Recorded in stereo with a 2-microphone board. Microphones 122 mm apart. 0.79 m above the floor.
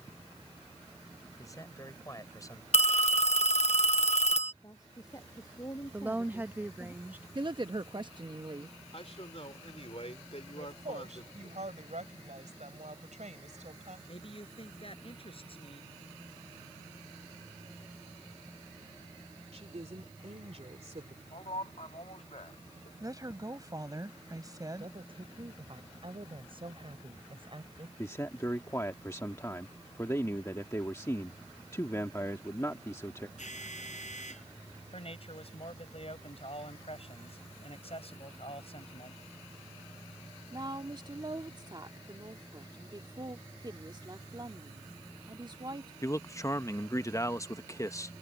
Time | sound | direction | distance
1.4 | a man speaking | 30° left (ahead or behind) | ?
2.7 | a phone ringing | 60° left (ahead or behind) | ?
4.6 | a woman speaking | 30° left (ahead or behind) | ?
5.9 | a woman speaking | 15° right (ahead or behind) | ?
7.3 | a woman speaking | 40° right (ahead or behind) | ?
8.9 | a man speaking | 55° left (ahead or behind) | ?
10.6 | a woman speaking | 70° right (ahead or behind) | ?
14.1 | a man speaking | 50° left (ahead or behind) | ?
19.5 | a woman speaking | 55° right (ahead or behind) | ?
21.3 | a man speaking | 65° left (ahead or behind) | ?
23.0 | a woman speaking | 30° right (ahead or behind) | ?
24.8 | a woman speaking | 45° right (ahead or behind) | ?
28.0 | a man speaking | 25° left (ahead or behind) | ?
33.4 | an alarm | 75° left (ahead or behind) | ?
34.9 | a man speaking | 55° left (ahead or behind) | ?
40.5 | a woman speaking | 35° right (ahead or behind) | ?
46.0 | a man speaking | 25° left (ahead or behind) | ?